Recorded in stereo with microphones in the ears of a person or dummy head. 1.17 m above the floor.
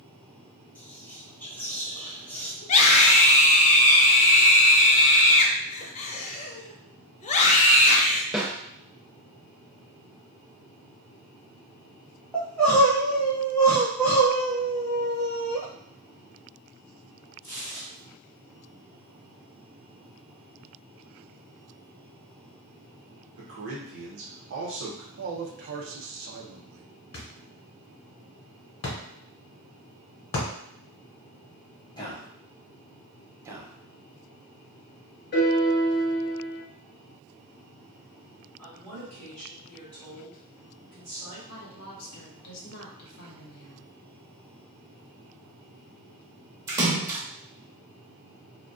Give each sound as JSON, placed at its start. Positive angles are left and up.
{"t": 0.8, "sound": "whispering", "side_deg": 5, "distance_m": 0.6}
{"t": 2.6, "sound": "a scream", "side_deg": 40, "distance_m": 0.6}
{"t": 8.3, "sound": "a snare drum", "side_deg": -5, "distance_m": 0.5}
{"t": 12.3, "sound": "crying", "side_deg": 5, "distance_m": 0.6}
{"t": 17.4, "sound": "tearing paper", "side_deg": 20, "distance_m": 1.6}
{"t": 23.4, "sound": "a man speaking", "side_deg": -70, "distance_m": 0.7}
{"t": 25.2, "sound": "a man speaking", "side_deg": -65, "distance_m": 0.5}
{"t": 27.1, "sound": "a thud", "side_deg": 40, "distance_m": 1.2}
{"t": 32.0, "sound": "a man speaking", "side_deg": 15, "distance_m": 0.6}
{"t": 33.5, "sound": "a man speaking", "side_deg": -15, "distance_m": 0.5}
{"t": 35.3, "sound": "a piano", "side_deg": 45, "distance_m": 0.8}
{"t": 38.6, "sound": "a woman speaking", "side_deg": 5, "distance_m": 1.4}
{"t": 41.5, "sound": "a woman speaking", "side_deg": 75, "distance_m": 0.8}
{"t": 46.7, "sound": "a splash", "side_deg": -15, "distance_m": 0.6}